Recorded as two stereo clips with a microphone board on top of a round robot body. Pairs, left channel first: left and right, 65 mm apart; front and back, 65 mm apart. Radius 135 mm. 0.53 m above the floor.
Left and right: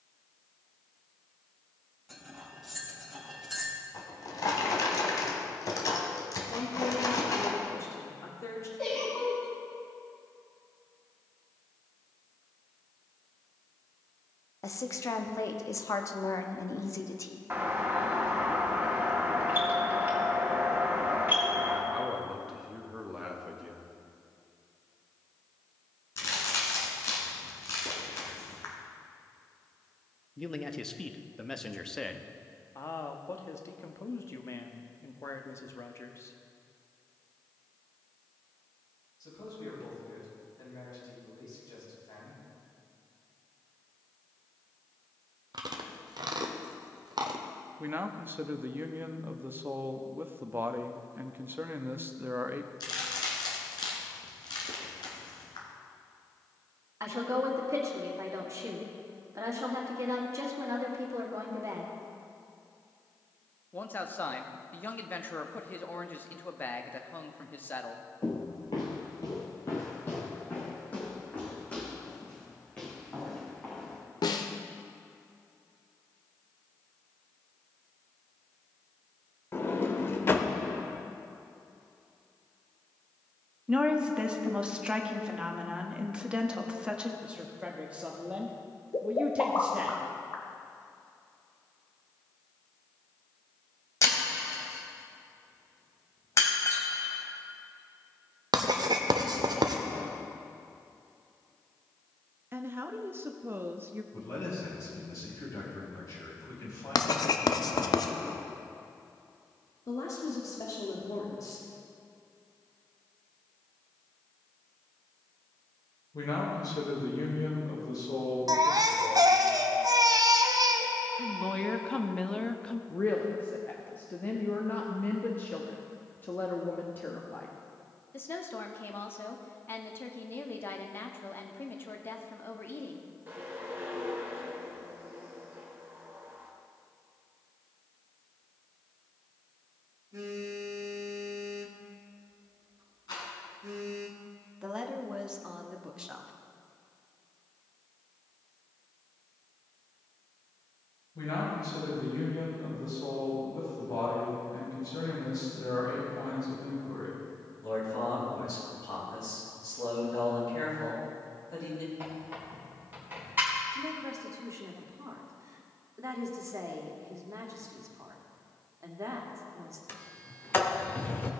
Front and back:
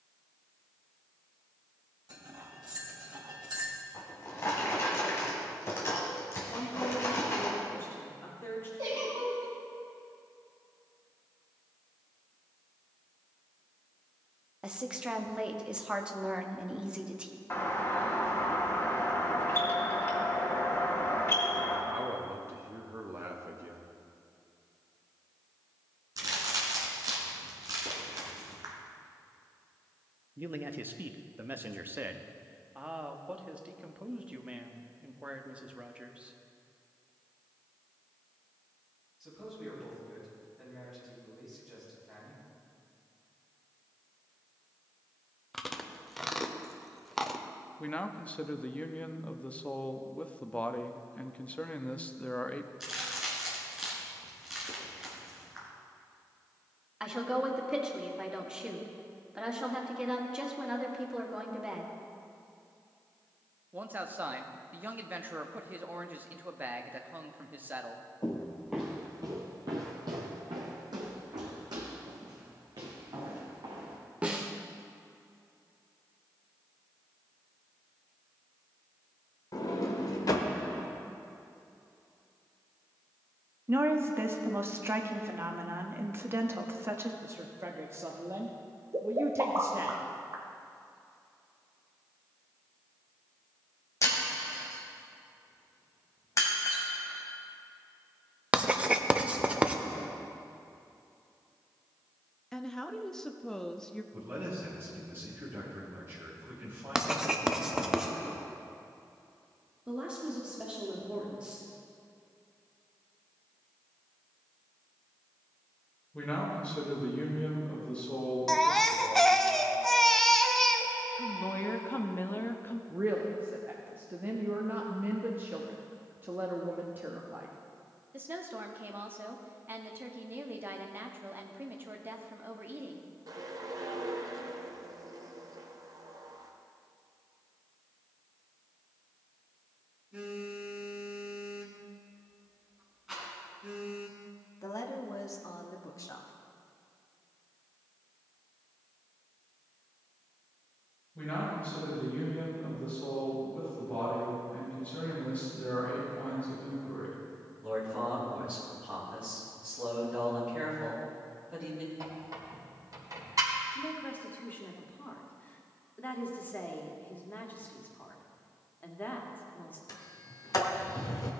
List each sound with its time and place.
2.1 s cutlery clinking: 175° right, 2.5 m
3.9 s a drawer: 55° left, 1.3 m
6.5 s a woman speaking: 55° left, 1.6 m
8.8 s a giggle: 170° left, 3.5 m
14.6 s a woman speaking: 110° left, 1.0 m
17.5 s a doorbell: 35° right, 2.0 m
21.9 s a man speaking: 165° right, 1.2 m
26.2 s a crack: 140° left, 1.5 m
30.4 s a man speaking: 165° left, 0.8 m
32.8 s a man speaking: 115° left, 1.0 m
39.2 s a man speaking: 95° left, 4 m
45.5 s chewing: 85° right, 0.7 m
47.8 s a man speaking: 60° right, 0.8 m
52.8 s a crack: 95° left, 1.6 m
57.0 s a woman speaking: 105° right, 1.8 m
63.7 s a man speaking: 135° left, 0.9 m
68.2 s footsteps: 45° left, 0.6 m; by 74.0 s 165° left, 3 m
74.2 s a snare drum: 105° left, 0.5 m
79.5 s a sliding door: 35° left, 0.9 m
83.7 s a woman speaking: 155° right, 1.2 m
87.2 s a man speaking: 155° right, 1.0 m
88.9 s a pop: 140° left, 1.0 m
94.0 s breaking glass: 45° left, 1.7 m
98.5 s writing: 105° right, 0.5 m
102.5 s a woman speaking: 75° right, 0.8 m
104.1 s a man speaking: 125° left, 3.5 m
107.0 s writing: 100° left, 0.7 m
109.9 s a woman speaking: 110° left, 1.4 m
116.1 s a man speaking: 75° left, 2.5 m
118.5 s a baby crying: 85° right, 0.8 m
121.2 s a woman speaking: 25° left, 0.9 m
122.9 s a woman speaking: 135° left, 1.0 m
128.1 s a woman speaking: 135° left, 1.1 m
133.3 s a whoosh: 150° right, 1.0 m
140.1 s a phone buzzing: 110° right, 2 m
143.1 s a rattle: 95° left, 3 m
144.6 s a woman speaking: 15° right, 1.1 m
151.2 s a man speaking: 70° left, 3 m
157.6 s a man speaking: 110° left, 4.5 m
162.0 s a squeak: 150° right, 1.8 m
163.7 s a woman speaking: 60° right, 1.7 m
169.9 s a sliding door: 30° left, 1.0 m